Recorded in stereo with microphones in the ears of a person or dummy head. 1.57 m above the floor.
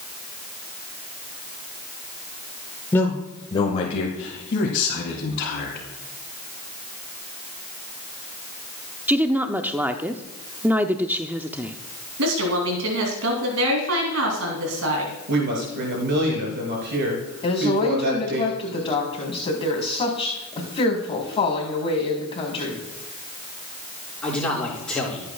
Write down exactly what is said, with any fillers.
No, no, my dear. You're excited and tired. She did not much like it. Neither did she hesitate. Mister Wilmington has built a very fine house on this side. We must bring a million of them up here. It is owing to the neglect of the doctrines that there is such a fearful falling away in the country. I do not like to tell you,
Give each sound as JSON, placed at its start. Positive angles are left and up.
{"t": 2.9, "sound": "a man speaking", "side_deg": 10, "distance_m": 1.2}
{"t": 9.1, "sound": "a woman speaking", "side_deg": -10, "distance_m": 0.6}
{"t": 12.2, "sound": "a woman speaking", "side_deg": -85, "distance_m": 3.0}
{"t": 15.3, "sound": "a woman speaking", "side_deg": -65, "distance_m": 5.5}
{"t": 17.4, "sound": "a woman speaking", "side_deg": 35, "distance_m": 3.5}
{"t": 24.2, "sound": "a man speaking", "side_deg": 5, "distance_m": 5.5}